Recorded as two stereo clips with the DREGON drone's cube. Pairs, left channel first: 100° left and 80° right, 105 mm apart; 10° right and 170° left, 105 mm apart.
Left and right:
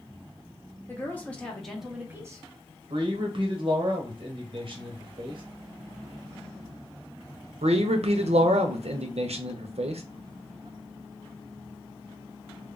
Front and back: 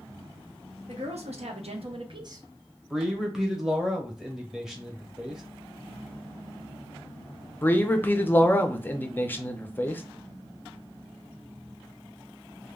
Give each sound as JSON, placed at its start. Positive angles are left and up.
{"t": 0.9, "sound": "a woman speaking", "azimuth_deg": 165, "distance_m": 1.0}
{"t": 2.9, "sound": "a man speaking", "azimuth_deg": -105, "distance_m": 0.9}
{"t": 7.6, "sound": "a man speaking", "azimuth_deg": -85, "distance_m": 0.5}